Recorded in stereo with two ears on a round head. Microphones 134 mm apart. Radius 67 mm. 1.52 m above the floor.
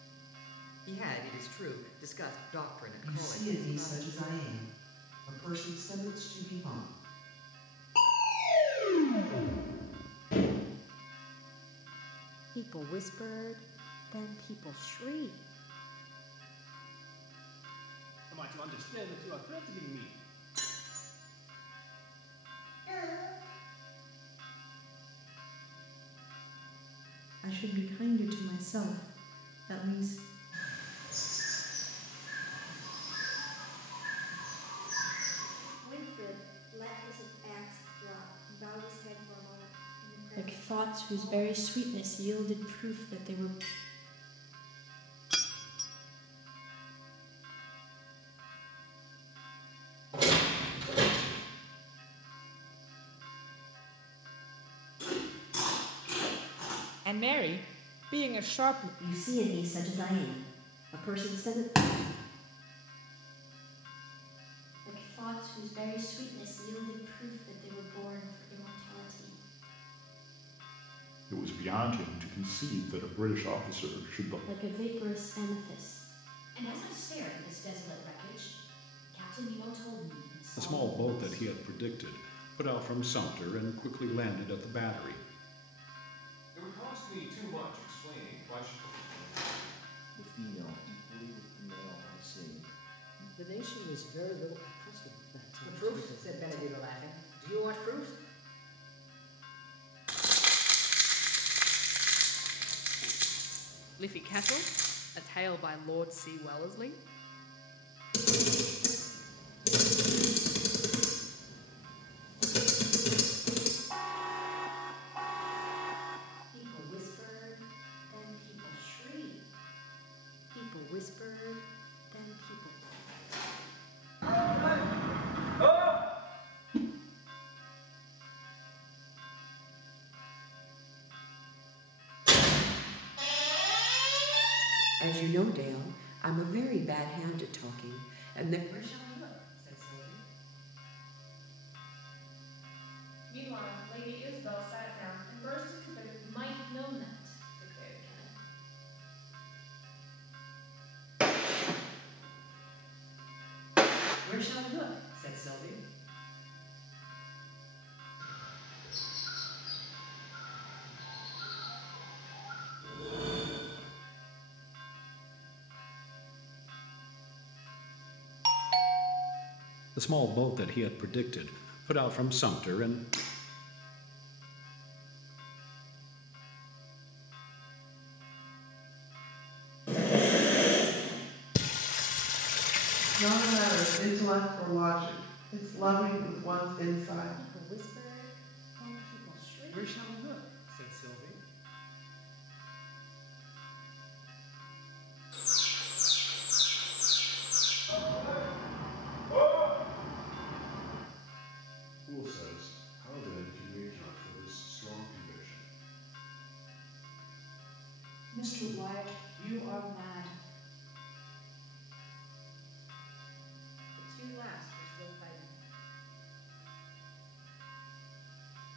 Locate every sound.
0.9 s a woman speaking: 85° left, 1.3 m
3.0 s a woman speaking: 30° right (ahead or behind), 5 m
8.0 s crushing: 60° left (ahead or behind), 1.0 m
12.6 s a woman speaking: 25° left (ahead or behind), 0.7 m
18.3 s a man speaking: 35° right (ahead or behind), 1.4 m
20.6 s keys jangling: 20° right (ahead or behind), 1.8 m
22.9 s a child speaking: 40° left (ahead or behind), 4.5 m
27.4 s a woman speaking: 80° right, 1.6 m
30.5 s a bird: 10° left (ahead or behind), 7.5 m
35.8 s a woman speaking: 45° right (ahead or behind), 4 m
40.4 s a woman speaking: 45° right (ahead or behind), 1.6 m
43.6 s a clink: centre (ahead or behind), 5 m
45.3 s keys jangling: centre (ahead or behind), 0.6 m
50.1 s a rattle: 30° right (ahead or behind), 3.5 m
55.0 s chewing: 15° left (ahead or behind), 7.5 m
57.0 s a woman speaking: 30° right (ahead or behind), 0.6 m
59.0 s a woman speaking: 5° right (ahead or behind), 1.8 m
61.8 s a thud: centre (ahead or behind), 1.9 m
64.8 s a woman speaking: 10° left (ahead or behind), 5.5 m
71.3 s a man speaking: 10° right (ahead or behind), 1.9 m
74.5 s a woman speaking: 15° right (ahead or behind), 1.3 m
76.5 s a woman speaking: 30° left (ahead or behind), 6.5 m
80.6 s a man speaking: 65° left (ahead or behind), 1.1 m
86.5 s a man speaking: 25° left (ahead or behind), 6.5 m
88.8 s a crack: 20° left (ahead or behind), 4 m
90.2 s a man speaking: 30° left (ahead or behind), 1.7 m
93.4 s a man speaking: 60° left (ahead or behind), 0.9 m
95.6 s a man speaking: 65° right (ahead or behind), 3.5 m
100.1 s crumpling: 10° right (ahead or behind), 1.2 m
104.0 s a woman speaking: 65° left (ahead or behind), 0.6 m
108.1 s a camera shutter: 40° left (ahead or behind), 1.6 m
113.9 s a buzzer: 10° right (ahead or behind), 1.1 m
116.5 s a woman speaking: 10° right (ahead or behind), 5 m
120.5 s a woman speaking: 85° left, 1.2 m
122.8 s a crack: 20° left (ahead or behind), 6.5 m
124.2 s a shout: 85° right, 1.9 m
126.7 s a whoosh: 40° right (ahead or behind), 1.4 m
132.3 s a door slam: 30° right (ahead or behind), 4.5 m
135.0 s a woman speaking: 65° right (ahead or behind), 1.5 m
138.7 s a man speaking: 15° right (ahead or behind), 5 m
143.3 s a woman speaking: 30° left (ahead or behind), 7 m
146.2 s a woman speaking: 10° left (ahead or behind), 7 m
151.2 s a gunshot: 5° right (ahead or behind), 0.8 m
154.3 s a man speaking: 10° right (ahead or behind), 4.5 m
158.2 s a bird: 70° left (ahead or behind), 1.9 m
162.8 s a whoosh: 40° right (ahead or behind), 3 m
168.4 s a doorbell: 25° right (ahead or behind), 0.8 m
170.0 s a man speaking: 65° left (ahead or behind), 0.8 m
173.1 s breaking glass: 25° right (ahead or behind), 2.5 m
179.9 s breathing: 15° left (ahead or behind), 1.5 m
181.6 s singing: 55° left (ahead or behind), 0.5 m
183.0 s a woman speaking: 15° left (ahead or behind), 5.5 m
187.4 s a woman speaking: 25° right (ahead or behind), 1.9 m
189.7 s a man speaking: 65° right (ahead or behind), 2 m
195.3 s an alarm: 75° left (ahead or behind), 1.9 m
197.9 s a shout: 35° left (ahead or behind), 5.5 m
202.1 s a man speaking: 20° left (ahead or behind), 3 m
208.3 s a woman speaking: centre (ahead or behind), 5.5 m
214.0 s a woman speaking: 75° right (ahead or behind), 3.5 m